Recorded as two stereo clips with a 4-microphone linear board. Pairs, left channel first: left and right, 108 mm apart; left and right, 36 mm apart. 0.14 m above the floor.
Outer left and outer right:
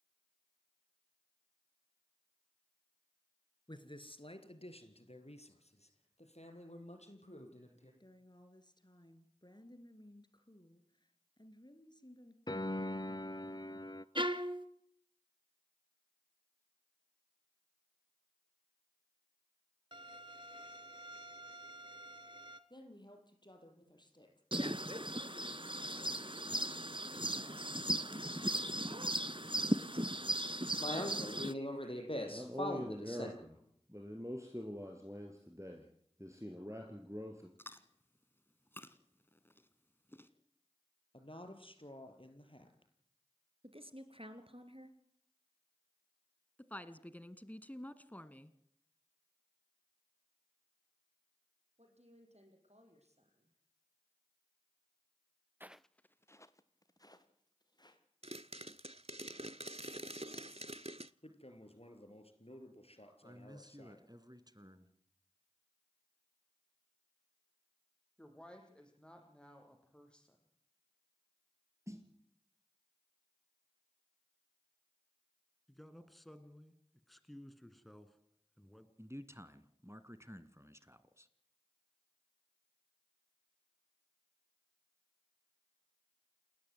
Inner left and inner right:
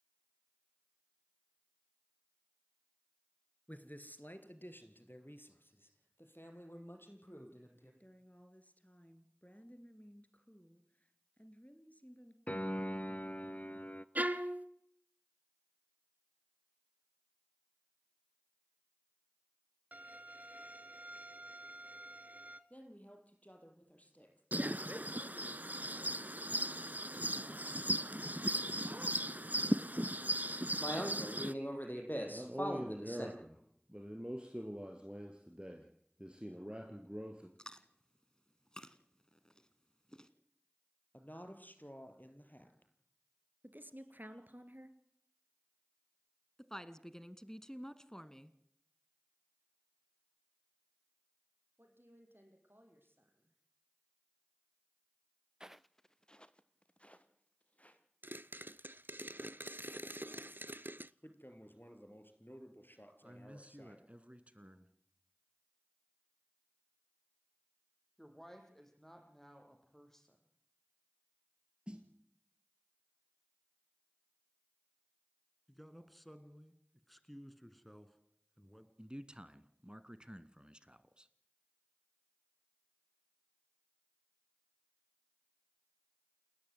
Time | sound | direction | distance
3.7 | a man speaking | 40° left (ahead or behind) | 2.5 m
8.0 | a woman speaking | 40° left (ahead or behind) | 2.5 m
12.5 | a piano | 40° left (ahead or behind) | 0.7 m
14.2 | a violin | 45° right (ahead or behind) | 1.1 m
19.9 | a violin | 45° right (ahead or behind) | 1.1 m
22.7 | a woman speaking | 40° left (ahead or behind) | 5 m
24.5 | a bird | 50° right (ahead or behind) | 0.7 m
30.8 | a man speaking | 55° left (ahead or behind) | 5.5 m
32.3 | a man speaking | 25° right (ahead or behind) | 2.5 m
37.6 | chewing | 20° left (ahead or behind) | 1.3 m
41.1 | a woman speaking | 50° left (ahead or behind) | 3.5 m
43.6 | a woman speaking | 55° right (ahead or behind) | 2.5 m
46.6 | a woman speaking | 15° left (ahead or behind) | 1.2 m
51.8 | a woman speaking | 70° right (ahead or behind) | 5 m
55.6 | footsteps | 20° right (ahead or behind) | 0.6 m
58.2 | a pop | 65° right (ahead or behind) | 0.5 m
61.2 | a man speaking | 60° left (ahead or behind) | 3.5 m
63.2 | a man speaking | 35° right (ahead or behind) | 1.9 m
68.2 | a woman speaking | 10° left (ahead or behind) | 5.5 m
71.9 | a snare drum | 25° right (ahead or behind) | 2.5 m
75.7 | a man speaking | centre (ahead or behind) | 1.8 m
79.0 | a man speaking | 25° right (ahead or behind) | 1.1 m